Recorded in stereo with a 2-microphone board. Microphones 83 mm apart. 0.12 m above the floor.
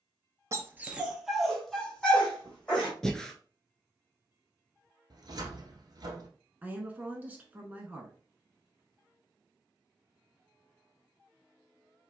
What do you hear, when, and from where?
0.5 s a dog barking: 35° right (ahead or behind), 0.6 m; by 2.9 s 15° left (ahead or behind), 2.5 m
3.0 s breathing: 5° left (ahead or behind), 0.7 m
5.1 s a cupboard door: 50° right (ahead or behind), 0.9 m
6.6 s a woman speaking: 20° right (ahead or behind), 1.1 m